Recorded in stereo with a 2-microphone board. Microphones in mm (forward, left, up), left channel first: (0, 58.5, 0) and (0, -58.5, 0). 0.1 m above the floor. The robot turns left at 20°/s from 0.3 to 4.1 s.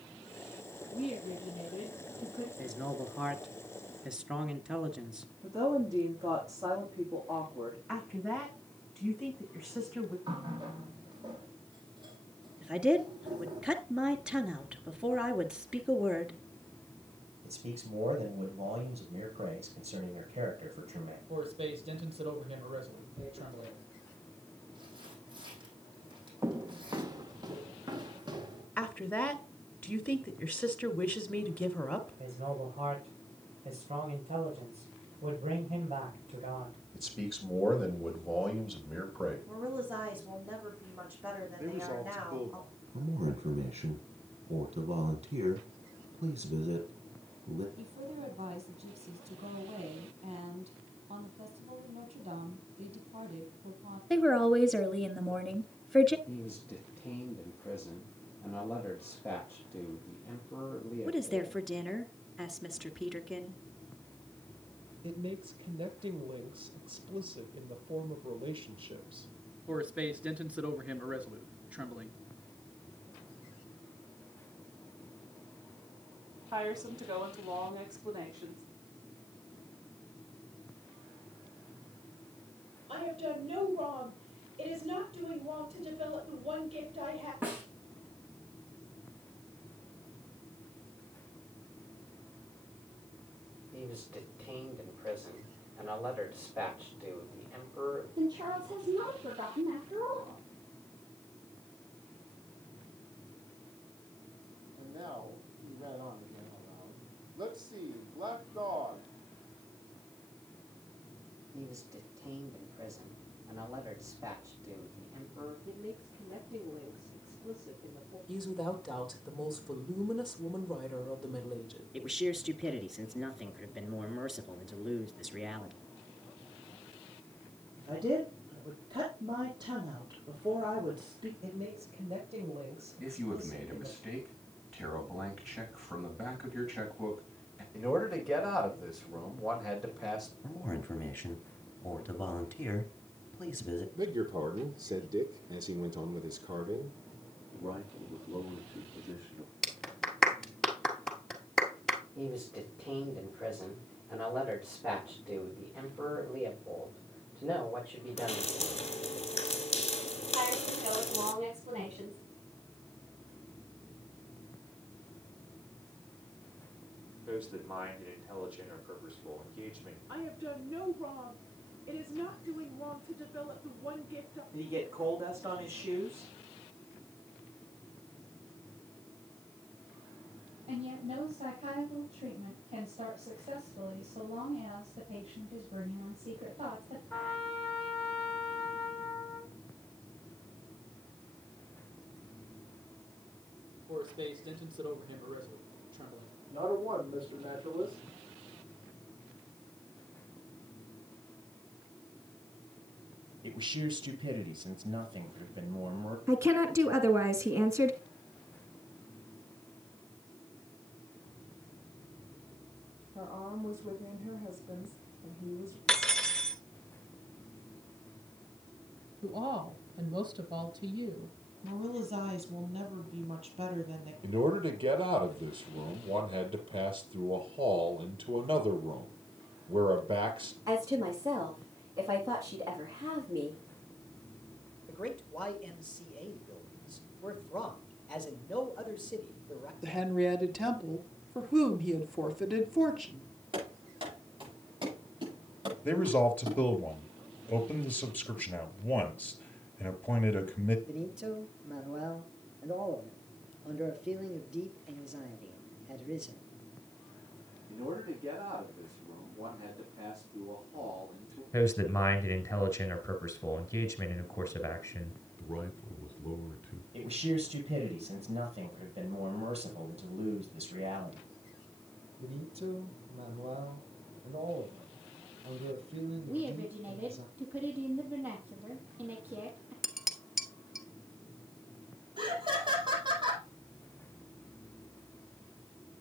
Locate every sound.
0.9 s a woman speaking: 75° left, 7 m; by 2.5 s 40° left, 7 m
2.6 s a man speaking: 5° left (ahead or behind), 1.1 m; by 5.3 s 5° right (ahead or behind), 1.1 m
5.4 s a woman speaking: 25° right (ahead or behind), 7 m
7.9 s a woman speaking: centre (ahead or behind), 7 m
10.3 s a running tap: 40° right (ahead or behind), 3 m
12.6 s a woman speaking: 5° right (ahead or behind), 1.7 m
17.4 s a man speaking: 65° right (ahead or behind), 4.5 m
21.3 s a man speaking: 60° right (ahead or behind), 3.5 m
23.2 s tearing paper: 45° right (ahead or behind), 4.5 m
26.4 s footsteps: 25° right (ahead or behind), 0.6 m; by 28.7 s 40° right (ahead or behind), 2.5 m
28.8 s a woman speaking: 15° left (ahead or behind), 1.1 m
32.2 s a man speaking: 60° right (ahead or behind), 7 m
36.9 s a man speaking: 5° left (ahead or behind), 4 m
39.5 s a woman speaking: 15° right (ahead or behind), 5.5 m
41.6 s a man speaking: 25° right (ahead or behind), 1.9 m
42.9 s a man speaking: 70° right (ahead or behind), 3.5 m
47.8 s a woman speaking: 65° right (ahead or behind), 4 m
54.1 s a woman speaking: 5° left (ahead or behind), 1.1 m
56.3 s a man speaking: 15° left (ahead or behind), 4.5 m
61.0 s a woman speaking: centre (ahead or behind), 1.1 m
65.0 s a man speaking: 50° right (ahead or behind), 1.9 m
69.7 s a man speaking: 10° right (ahead or behind), 1.1 m
76.5 s a woman speaking: 35° right (ahead or behind), 5 m
82.9 s a woman speaking: 55° right (ahead or behind), 3.5 m
87.4 s a snare drum: 15° right (ahead or behind), 4.5 m
93.7 s a man speaking: 10° right (ahead or behind), 8 m
98.2 s a woman speaking: 40° right (ahead or behind), 2.5 m
104.8 s a man speaking: 40° right (ahead or behind), 4.5 m
111.5 s a man speaking: 25° right (ahead or behind), 5.5 m
115.7 s a man speaking: 35° right (ahead or behind), 7 m
118.3 s a woman speaking: 5° left (ahead or behind), 3 m
121.9 s a man speaking: centre (ahead or behind), 1.3 m
127.8 s a woman speaking: 40° right (ahead or behind), 3.5 m
131.4 s a man speaking: 65° right (ahead or behind), 5 m
133.0 s a man speaking: centre (ahead or behind), 8 m
137.7 s a man speaking: centre (ahead or behind), 4.5 m
140.4 s a man speaking: 20° left (ahead or behind), 1.9 m
143.9 s a man speaking: 35° right (ahead or behind), 1.8 m
147.5 s a man speaking: 30° right (ahead or behind), 5.5 m
149.6 s a clap: 5° left (ahead or behind), 1.8 m
152.2 s a man speaking: 10° right (ahead or behind), 6.5 m
158.2 s dripping: 65° left (ahead or behind), 0.8 m
160.3 s a woman speaking: 70° right (ahead or behind), 6.5 m
167.3 s a man speaking: 10° right (ahead or behind), 4 m
170.1 s a woman speaking: 20° right (ahead or behind), 8 m
174.5 s a man speaking: 20° right (ahead or behind), 7 m
180.7 s a woman speaking: 65° right (ahead or behind), 4.5 m
187.1 s a trumpet: centre (ahead or behind), 7.5 m
193.9 s a man speaking: 45° right (ahead or behind), 2.5 m
196.5 s a man speaking: 45° right (ahead or behind), 8 m
203.4 s a man speaking: 45° right (ahead or behind), 2.5 m
206.3 s a woman speaking: 25° right (ahead or behind), 1.5 m
213.2 s a woman speaking: 20° right (ahead or behind), 3 m
215.9 s cutlery clinking: 5° left (ahead or behind), 0.7 m
219.2 s a woman speaking: 40° right (ahead or behind), 1.7 m
221.6 s a woman speaking: 60° right (ahead or behind), 2.5 m
224.2 s a man speaking: 50° right (ahead or behind), 2.5 m
230.7 s a woman speaking: 30° right (ahead or behind), 6 m
234.9 s a man speaking: 10° left (ahead or behind), 2.5 m
239.8 s a woman speaking: centre (ahead or behind), 2 m
243.5 s running footsteps: 45° right (ahead or behind), 8.5 m; by 246.6 s 35° right (ahead or behind), 8 m
245.8 s a man speaking: 15° left (ahead or behind), 1.9 m
250.9 s a man speaking: 5° right (ahead or behind), 2 m
257.7 s a man speaking: 30° right (ahead or behind), 6 m
261.5 s a man speaking: 25° left (ahead or behind), 1.5 m
265.4 s a man speaking: 15° left (ahead or behind), 1.3 m
266.9 s a man speaking: 65° right (ahead or behind), 4.5 m
272.2 s a man speaking: 55° right (ahead or behind), 2.5 m
276.3 s a woman speaking: 15° right (ahead or behind), 3 m
279.8 s dishes clattering: centre (ahead or behind), 1.1 m
282.2 s laughter: 40° right (ahead or behind), 6 m